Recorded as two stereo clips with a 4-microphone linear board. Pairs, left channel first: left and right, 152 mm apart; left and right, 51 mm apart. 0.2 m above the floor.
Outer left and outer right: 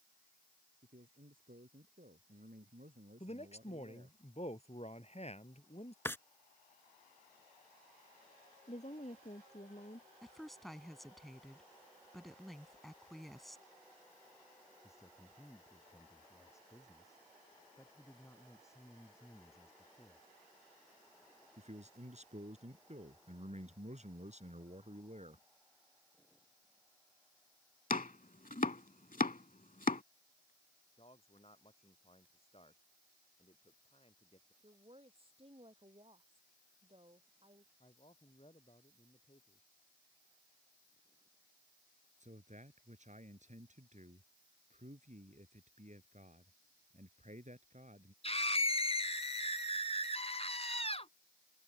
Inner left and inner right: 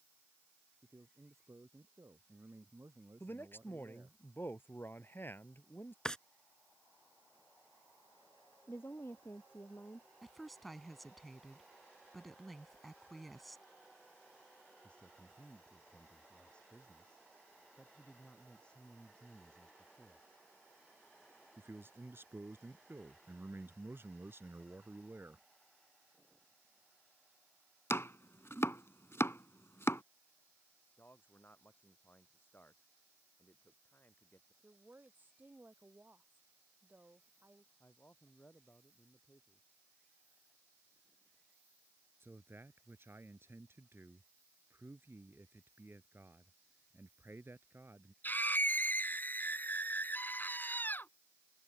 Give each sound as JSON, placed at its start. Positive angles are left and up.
{"t": 0.8, "sound": "a man speaking", "side_deg": -70}
{"t": 3.2, "sound": "a man speaking", "side_deg": 45}
{"t": 6.0, "sound": "a drawer", "side_deg": 15}
{"t": 8.7, "sound": "a woman speaking", "side_deg": 50}
{"t": 10.2, "sound": "a woman speaking", "side_deg": 0}
{"t": 14.8, "sound": "a man speaking", "side_deg": 20}
{"t": 21.6, "sound": "a man speaking", "side_deg": -50}
{"t": 27.9, "sound": "chopping", "side_deg": 60}
{"t": 31.0, "sound": "a man speaking", "side_deg": 40}
{"t": 34.6, "sound": "a woman speaking", "side_deg": -40}
{"t": 37.8, "sound": "a man speaking", "side_deg": 40}
{"t": 42.2, "sound": "a man speaking", "side_deg": -55}
{"t": 48.2, "sound": "a scream", "side_deg": 40}